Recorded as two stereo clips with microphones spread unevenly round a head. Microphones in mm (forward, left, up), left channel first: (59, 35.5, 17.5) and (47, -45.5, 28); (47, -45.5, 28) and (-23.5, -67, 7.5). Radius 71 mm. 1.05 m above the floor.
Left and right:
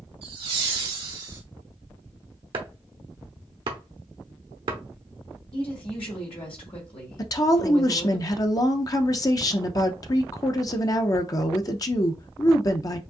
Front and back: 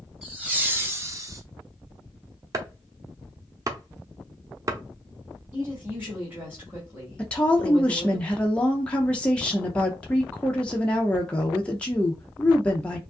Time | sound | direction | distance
0.2 | laughter | 95° right | 1.7 m
2.5 | chopping | 115° right | 0.8 m
5.5 | a woman speaking | 120° left | 2.0 m
7.2 | a woman speaking | 105° left | 0.6 m